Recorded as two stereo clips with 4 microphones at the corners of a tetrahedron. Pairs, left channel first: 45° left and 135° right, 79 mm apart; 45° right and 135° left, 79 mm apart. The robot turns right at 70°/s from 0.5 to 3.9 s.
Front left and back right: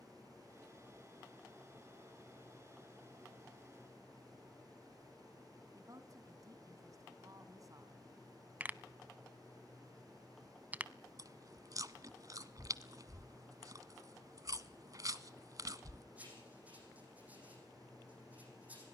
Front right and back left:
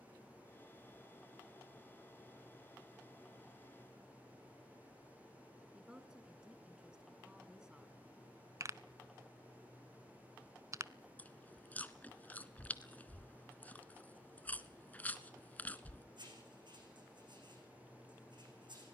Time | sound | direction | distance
5.7 | a woman speaking | 145° right | 2 m
8.6 | a pop | 165° left | 0.6 m
11.2 | chewing | 110° right | 0.9 m
16.2 | writing | 155° left | 6 m